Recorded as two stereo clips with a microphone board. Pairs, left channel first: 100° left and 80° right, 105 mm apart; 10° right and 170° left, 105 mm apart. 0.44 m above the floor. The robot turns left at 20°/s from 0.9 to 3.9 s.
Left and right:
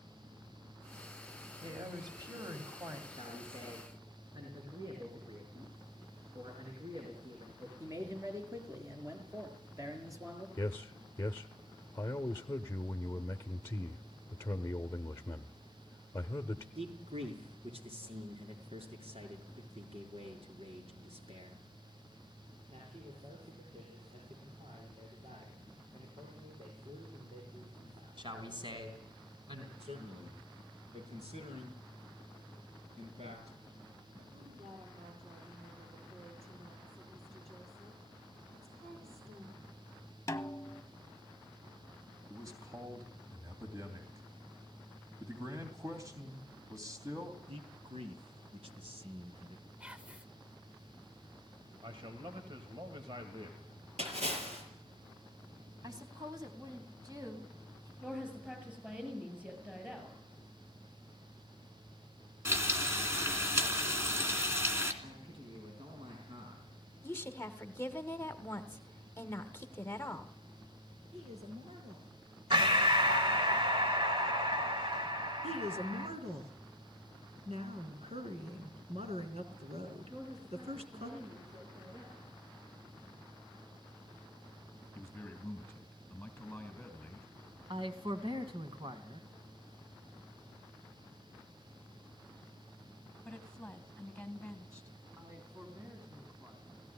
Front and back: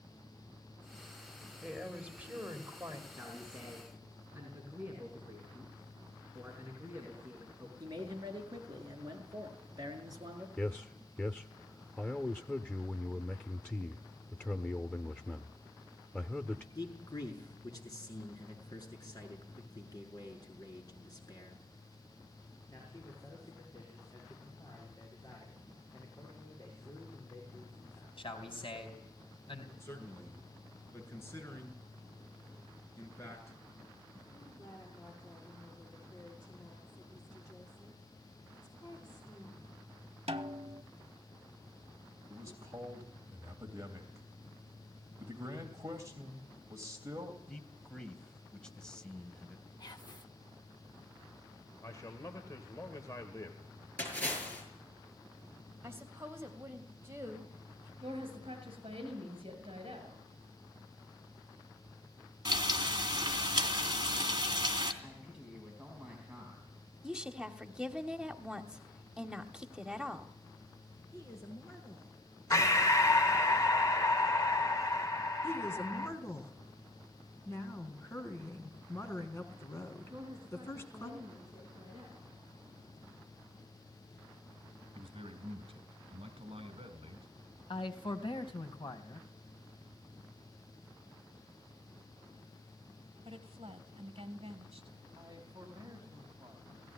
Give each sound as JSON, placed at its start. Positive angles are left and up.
{"t": 1.6, "sound": "a woman speaking", "azimuth_deg": -105, "distance_m": 2.5}
{"t": 3.1, "sound": "a man speaking", "azimuth_deg": -105, "distance_m": 5.0}
{"t": 7.8, "sound": "a man speaking", "azimuth_deg": -140, "distance_m": 6.0}
{"t": 10.6, "sound": "a man speaking", "azimuth_deg": 60, "distance_m": 0.9}
{"t": 16.8, "sound": "a man speaking", "azimuth_deg": -65, "distance_m": 6.0}
{"t": 22.7, "sound": "a man speaking", "azimuth_deg": -65, "distance_m": 7.5}
{"t": 28.2, "sound": "a man speaking", "azimuth_deg": -40, "distance_m": 4.0}
{"t": 29.8, "sound": "a man speaking", "azimuth_deg": -75, "distance_m": 7.0}
{"t": 34.3, "sound": "a woman speaking", "azimuth_deg": -70, "distance_m": 10.0}
{"t": 40.3, "sound": "a snare drum", "azimuth_deg": 155, "distance_m": 0.7}
{"t": 42.3, "sound": "a man speaking", "azimuth_deg": -135, "distance_m": 3.0}
{"t": 47.5, "sound": "a man speaking", "azimuth_deg": -95, "distance_m": 2.0}
{"t": 49.8, "sound": "whispering", "azimuth_deg": -10, "distance_m": 1.1}
{"t": 51.8, "sound": "a man speaking", "azimuth_deg": -60, "distance_m": 2.0}
{"t": 54.0, "sound": "a splash", "azimuth_deg": -85, "distance_m": 6.5}
{"t": 55.8, "sound": "a woman speaking", "azimuth_deg": -125, "distance_m": 3.0}
{"t": 58.0, "sound": "a woman speaking", "azimuth_deg": -160, "distance_m": 7.5}
{"t": 62.5, "sound": "frying", "azimuth_deg": -145, "distance_m": 3.0}
{"t": 65.0, "sound": "a man speaking", "azimuth_deg": -110, "distance_m": 5.0}
{"t": 67.0, "sound": "a woman speaking", "azimuth_deg": 100, "distance_m": 1.3}
{"t": 71.1, "sound": "a woman speaking", "azimuth_deg": -75, "distance_m": 6.5}
{"t": 72.5, "sound": "breathing", "azimuth_deg": -60, "distance_m": 1.4}
{"t": 75.4, "sound": "a woman speaking", "azimuth_deg": -75, "distance_m": 3.5}
{"t": 80.1, "sound": "a woman speaking", "azimuth_deg": -130, "distance_m": 4.5}
{"t": 85.0, "sound": "a man speaking", "azimuth_deg": 180, "distance_m": 2.0}
{"t": 87.7, "sound": "a man speaking", "azimuth_deg": -45, "distance_m": 2.5}
{"t": 93.2, "sound": "a woman speaking", "azimuth_deg": 180, "distance_m": 2.0}
{"t": 95.2, "sound": "a man speaking", "azimuth_deg": -140, "distance_m": 3.5}